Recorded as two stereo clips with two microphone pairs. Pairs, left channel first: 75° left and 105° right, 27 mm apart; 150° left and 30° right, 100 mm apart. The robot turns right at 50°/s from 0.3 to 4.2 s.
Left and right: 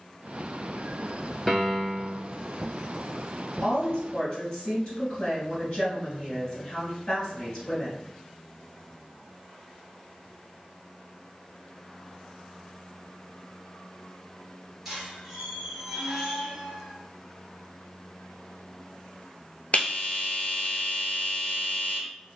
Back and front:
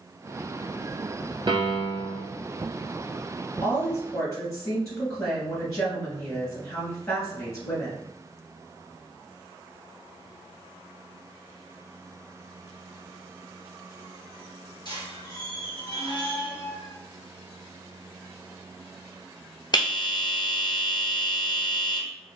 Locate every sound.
1.5 s a piano: 10° right, 0.8 m; by 2.2 s 25° left, 0.8 m
3.6 s a woman speaking: 85° left, 1.9 m; by 7.9 s 115° left, 1.9 m
14.8 s a squeak: 175° left, 1.5 m
19.7 s a bell: 110° left, 0.6 m